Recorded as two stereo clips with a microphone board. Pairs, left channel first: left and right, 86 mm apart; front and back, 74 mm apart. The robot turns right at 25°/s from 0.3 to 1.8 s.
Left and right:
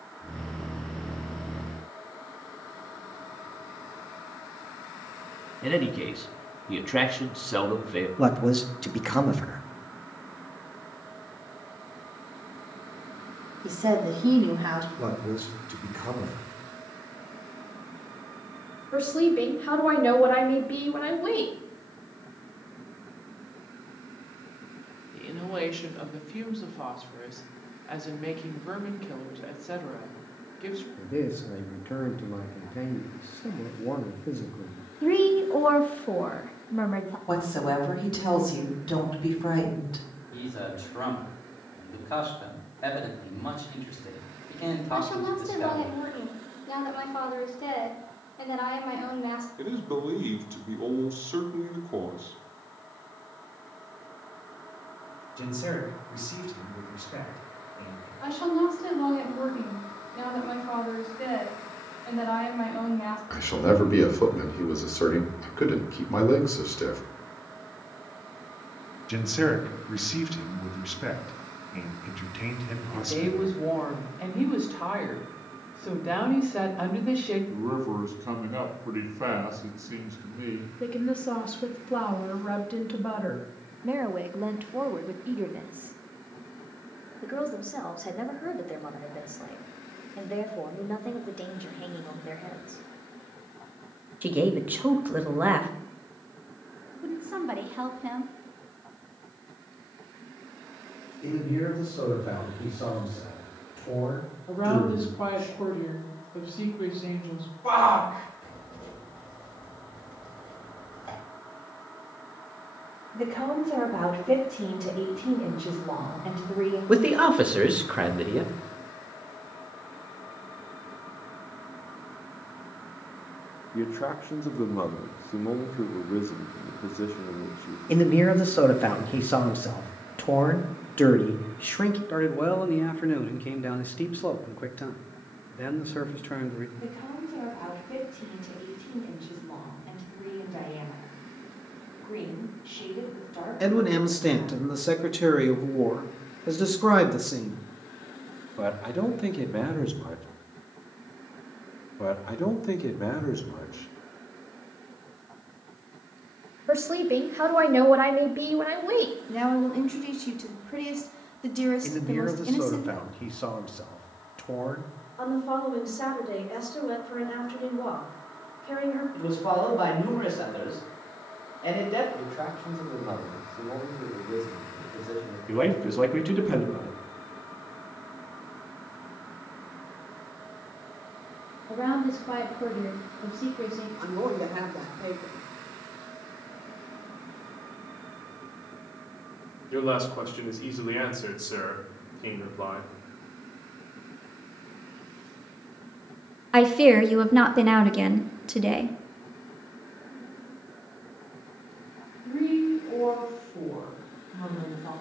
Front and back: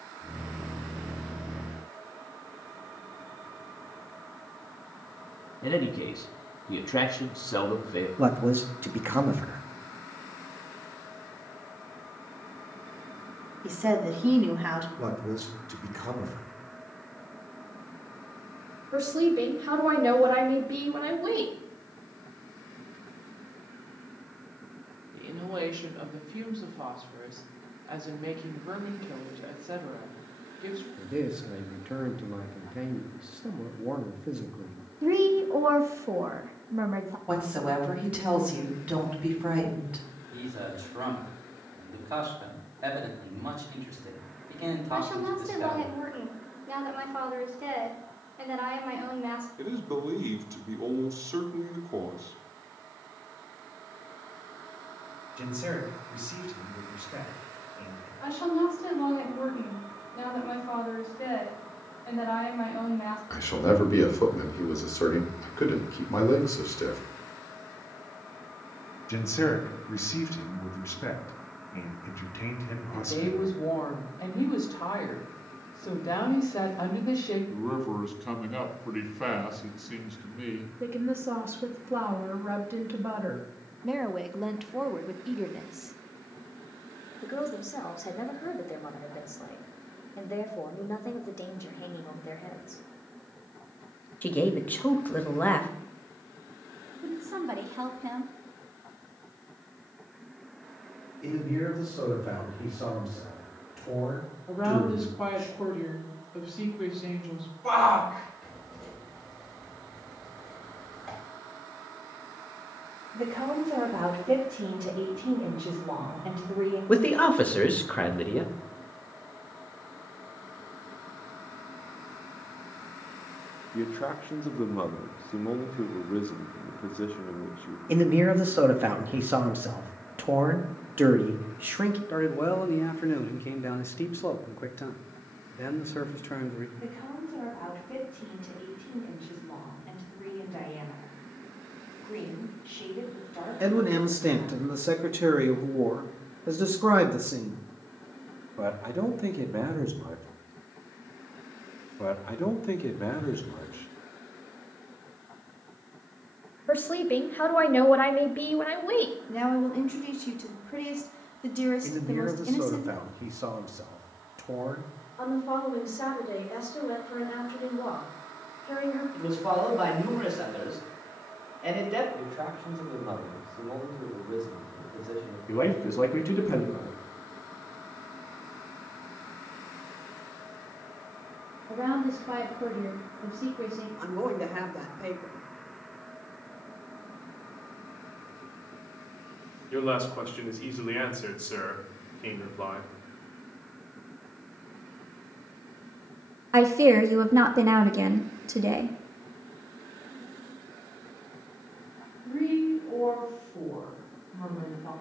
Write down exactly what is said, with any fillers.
In any case, the attraction seldom failed. What was to become of her? He said that he knew how to... What was to become of her? For sleeping, how do I know what I may be when I wake? The inhalation of the fumes of phosphorus, as in making vermin killers, et cetera, gives... For this I returned to my companion, somewhat worn physically. Three or four, murmured... Whatsoever he tells you, don't be frightened. He's a trump. Lukashka, evidently much interested, began talking to the scout. I shall not stay long at Morton, now that my father is dead, and that I am my own master. It is believed to be almost certainly the cause. Genseric received him with respect, and... I shall not stay long at Morton, now that my father is dead, and that I am my own master. I shall never be a footman, he was asserting. I couldn't keep my legs so stiff. Genseric received him with respect, and entertained him hospitably. The day was warm, and he was tired, so down he sat under the shade. The river is coming up pretty fast, it seems to me. Thicken the sauce with flour rubbed into butter. Merriwig leant forward with eagerness. The girls themselves had never heard that their mother had been slain, and therefore knew nothing of the danger hanging over their heads. She gave a choked little laugh. Wouldn't somebody help him? In the near of the soda fountain he saw himself, torn, around dirty, this quiet courtier of Sequace's angels. Fuck! The cones are about fifteen to eighteen inches long and three... With the officers, cried Lydia. The attractions of the mother seem only to have arisen from the position in which she... In the mirror of the soda fountain he saw himself, torn, dirty, shrinking. Started well in the afternoon and came down a steep slope in quick time. Then the surface turned... Re- the cones are about fifteen to eighteen inches long and three in diameter. Green, shaded with dark... Edwin M. Stanton, the Secretary of War, has described the scene. But I don't think it matters much. But I don't think it matters much. For sleeping, how do I know what I may be when I wake? Now I will introduce you to the prettiest, the dearest, in the, the most of the innocent... soda fountain he saw himself, torn... On the following Saturday, Esther went for an afternoon walk, carrying her... It was followed by numerous others, and it definitely... The attractions of the mother seem only to have arisen from the position of... Your life is likely to depend on it. Around this quiet courtier of secrecy... I'm going to have that paper. Your last question is easily answered, sir, Kane replied. I fear you have not been out again today. Three or four, murmured the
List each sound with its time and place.
5.6 s a man speaking: 5° left, 1.1 m
8.2 s a man speaking: 175° left, 0.7 m
13.6 s a woman speaking: 125° right, 1.8 m
15.0 s a man speaking: 145° right, 1.7 m
18.9 s a woman speaking: 155° left, 1.6 m
25.1 s a woman speaking: 175° left, 1.4 m
31.0 s a man speaking: 115° left, 0.7 m
35.0 s a woman speaking: 155° left, 0.8 m
37.3 s a woman speaking: 110° left, 3.5 m
40.3 s a man speaking: 145° left, 3 m
44.9 s a woman speaking: 115° left, 1.9 m
49.6 s a man speaking: 145° right, 1.1 m
55.4 s a man speaking: 110° left, 3 m
58.2 s a woman speaking: 55° left, 3.5 m
63.3 s a man speaking: 40° left, 1.3 m
69.1 s a man speaking: 5° right, 1.1 m
72.9 s a woman speaking: 25° left, 1.2 m
77.5 s a man speaking: 95° right, 1.2 m
80.8 s a woman speaking: 155° left, 1.2 m
83.8 s a woman speaking: 100° right, 0.5 m
87.2 s a woman speaking: 25° left, 0.8 m
94.2 s a woman speaking: 45° right, 0.8 m
97.0 s a woman speaking: 155° right, 1.0 m
101.2 s a man speaking: 95° left, 2.5 m
104.5 s a woman speaking: 95° left, 3.5 m
107.6 s a shout: 90° left, 3.5 m
113.1 s a woman speaking: 175° right, 2.5 m
116.9 s a man speaking: 40° right, 0.8 m
123.7 s a man speaking: 55° left, 0.6 m
127.9 s a man speaking: 140° left, 0.8 m
132.1 s a man speaking: 30° left, 0.6 m
136.8 s a woman speaking: 70° left, 3 m
143.6 s a man speaking: 175° right, 0.6 m
148.6 s a man speaking: 165° right, 0.8 m
152.0 s a man speaking: 50° left, 0.8 m
156.7 s a woman speaking: 50° right, 0.7 m
159.3 s a woman speaking: 15° left, 0.8 m
161.8 s a man speaking: 165° left, 0.9 m
165.2 s a woman speaking: 55° left, 2.5 m
169.1 s a man speaking: 100° left, 3 m
172.1 s a man speaking: 175° left, 3.5 m
175.5 s a man speaking: 5° left, 1.3 m
181.7 s a woman speaking: 140° left, 1.2 m
184.0 s a woman speaking: 130° right, 1.2 m
189.7 s a man speaking: 70° left, 1.6 m
196.5 s a woman speaking: 170° right, 0.7 m
202.2 s a woman speaking: 60° left, 4.5 m